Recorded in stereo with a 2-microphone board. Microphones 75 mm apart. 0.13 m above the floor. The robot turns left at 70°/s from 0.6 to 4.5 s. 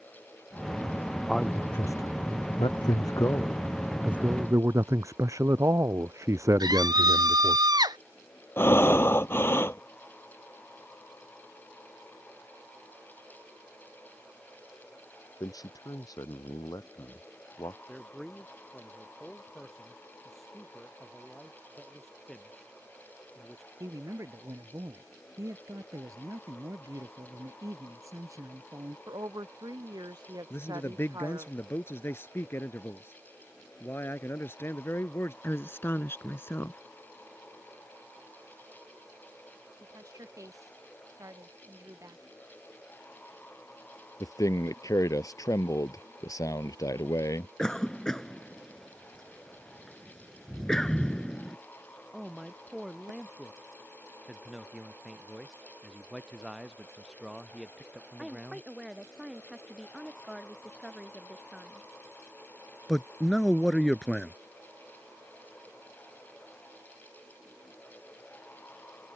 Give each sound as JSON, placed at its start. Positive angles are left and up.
{"t": 1.3, "sound": "a man speaking", "azimuth_deg": 180}
{"t": 6.6, "sound": "a scream", "side_deg": -65}
{"t": 8.6, "sound": "breathing", "side_deg": 30}
{"t": 15.4, "sound": "a man speaking", "side_deg": 55}
{"t": 17.9, "sound": "a man speaking", "side_deg": 5}
{"t": 23.8, "sound": "a man speaking", "side_deg": -50}
{"t": 29.1, "sound": "a woman speaking", "side_deg": -60}
{"t": 30.5, "sound": "a man speaking", "side_deg": 35}
{"t": 35.4, "sound": "a woman speaking", "side_deg": 35}
{"t": 39.8, "sound": "a woman speaking", "side_deg": -50}
{"t": 44.2, "sound": "a man speaking", "side_deg": 50}
{"t": 47.6, "sound": "a cough", "side_deg": 10}
{"t": 52.1, "sound": "a man speaking", "side_deg": -5}
{"t": 58.2, "sound": "a woman speaking", "side_deg": -5}
{"t": 62.9, "sound": "a man speaking", "side_deg": 5}